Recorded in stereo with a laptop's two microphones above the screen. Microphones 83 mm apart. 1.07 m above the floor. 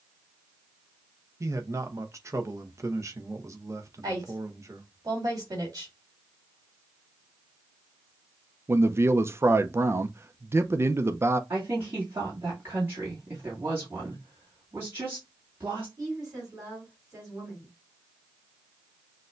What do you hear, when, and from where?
1.4 s a man speaking: 35° right (ahead or behind), 0.6 m
4.0 s a woman speaking: 40° right (ahead or behind), 2.5 m
8.7 s a man speaking: 30° right (ahead or behind), 0.5 m
11.5 s a woman speaking: 30° right (ahead or behind), 1.7 m
16.0 s a woman speaking: 40° right (ahead or behind), 3.5 m